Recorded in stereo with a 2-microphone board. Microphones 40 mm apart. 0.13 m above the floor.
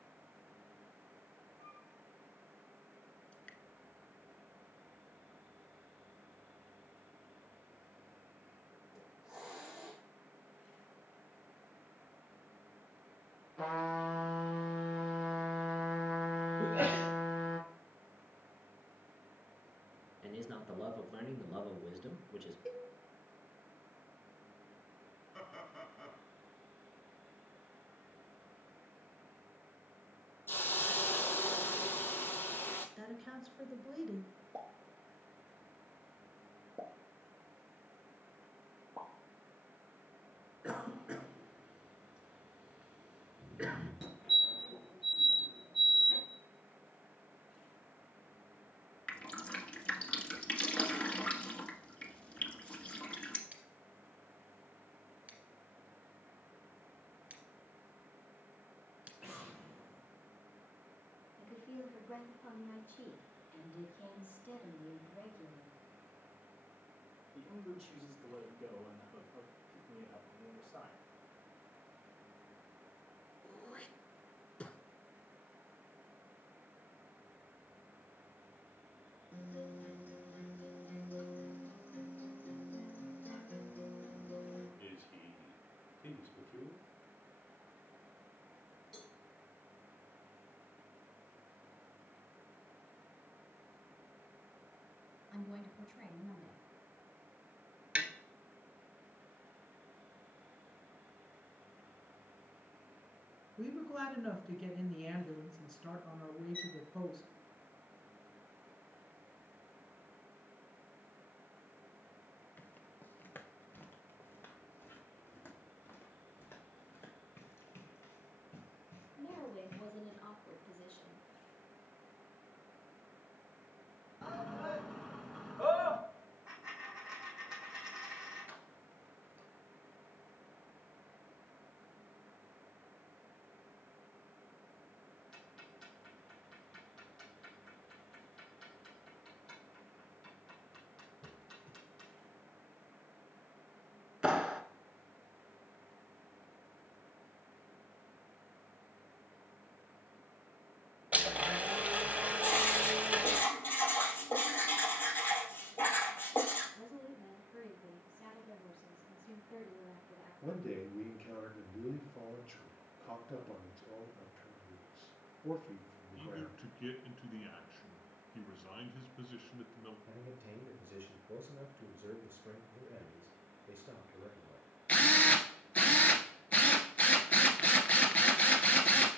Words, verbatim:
And is not the love of learning the love of wisdom, which is... That accounts for the bleeding. Feel her breath upon my cheek, and it came steadily and regularly. The Umbra chooses to let it go in the hope of picking it up on the other side. Is he pleased with you? I'm going to portray Monday. We were glad enough to get in the ambulance and start on our way to the post. Merriwig was in an awkward position. One day, we encountered a newly fallen tree, cocked up on its own upturned roots, four feet from the Eager ground. to get into the action, he resigned his position at the mill. Having obtained a position close enough to observe the strength of their enemies, they stopped directly.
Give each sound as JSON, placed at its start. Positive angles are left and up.
{"t": 1.6, "sound": "a flute", "side_deg": 15, "distance_m": 4.0}
{"t": 3.3, "sound": "dripping", "side_deg": 35, "distance_m": 0.7}
{"t": 8.9, "sound": "a hiss", "side_deg": -20, "distance_m": 3.0}
{"t": 13.6, "sound": "a trumpet", "side_deg": 10, "distance_m": 4.0}
{"t": 16.6, "sound": "a sneeze", "side_deg": -45, "distance_m": 2.5}
{"t": 20.2, "sound": "a man speaking", "side_deg": -5, "distance_m": 1.6}
{"t": 22.6, "sound": "a cowbell", "side_deg": -5, "distance_m": 0.8}
{"t": 25.3, "sound": "laughter", "side_deg": 5, "distance_m": 2.0}
{"t": 30.5, "sound": "a hiss", "side_deg": 65, "distance_m": 0.7}
{"t": 33.0, "sound": "a woman speaking", "side_deg": -5, "distance_m": 1.4}
{"t": 34.5, "sound": "a pop", "side_deg": -35, "distance_m": 1.3}
{"t": 40.6, "sound": "a cough", "side_deg": -25, "distance_m": 1.4}
{"t": 44.0, "sound": "a fire alarm", "side_deg": -5, "distance_m": 3.0}
{"t": 49.1, "sound": "dripping", "side_deg": 30, "distance_m": 1.3}
{"t": 53.5, "sound": "scissors", "side_deg": -30, "distance_m": 1.8}
{"t": 59.2, "sound": "an explosion", "side_deg": -5, "distance_m": 1.7}
{"t": 61.4, "sound": "a woman speaking", "side_deg": 45, "distance_m": 3.5}
{"t": 67.3, "sound": "a man speaking", "side_deg": -5, "distance_m": 4.5}
{"t": 73.4, "sound": "throat clearing", "side_deg": 30, "distance_m": 0.7}
{"t": 79.3, "sound": "a guitar", "side_deg": 40, "distance_m": 4.5}
{"t": 84.8, "sound": "a man speaking", "side_deg": 50, "distance_m": 2.5}
{"t": 88.9, "sound": "a cowbell", "side_deg": 5, "distance_m": 2.5}
{"t": 95.3, "sound": "a woman speaking", "side_deg": 15, "distance_m": 2.0}
{"t": 98.0, "sound": "tapping", "side_deg": -30, "distance_m": 1.1}
{"t": 103.6, "sound": "a woman speaking", "side_deg": 10, "distance_m": 1.6}
{"t": 106.5, "sound": "a violin", "side_deg": 15, "distance_m": 1.4}
{"t": 112.6, "sound": "footsteps", "side_deg": 40, "distance_m": 0.7}
{"t": 117.4, "sound": "running footsteps", "side_deg": 85, "distance_m": 1.8}
{"t": 119.2, "sound": "a woman speaking", "side_deg": 25, "distance_m": 3.0}
{"t": 124.2, "sound": "a shout", "side_deg": 0, "distance_m": 1.1}
{"t": 126.5, "sound": "a dropped coin", "side_deg": -20, "distance_m": 1.9}
{"t": 128.5, "sound": "keys jangling", "side_deg": -50, "distance_m": 1.7}
{"t": 135.3, "sound": "ticking", "side_deg": 10, "distance_m": 4.0}
{"t": 141.2, "sound": "a squeak", "side_deg": -50, "distance_m": 1.7}
{"t": 144.2, "sound": "a clap", "side_deg": -20, "distance_m": 0.9}
{"t": 151.1, "sound": "a blender", "side_deg": -35, "distance_m": 0.9}
{"t": 152.4, "sound": "writing", "side_deg": 55, "distance_m": 1.9}
{"t": 156.8, "sound": "a woman speaking", "side_deg": 30, "distance_m": 3.0}
{"t": 160.4, "sound": "a man speaking", "side_deg": 20, "distance_m": 3.0}
{"t": 166.2, "sound": "a man speaking", "side_deg": 15, "distance_m": 1.2}
{"t": 170.1, "sound": "a man speaking", "side_deg": -50, "distance_m": 1.8}
{"t": 174.9, "sound": "a drill", "side_deg": 35, "distance_m": 1.3}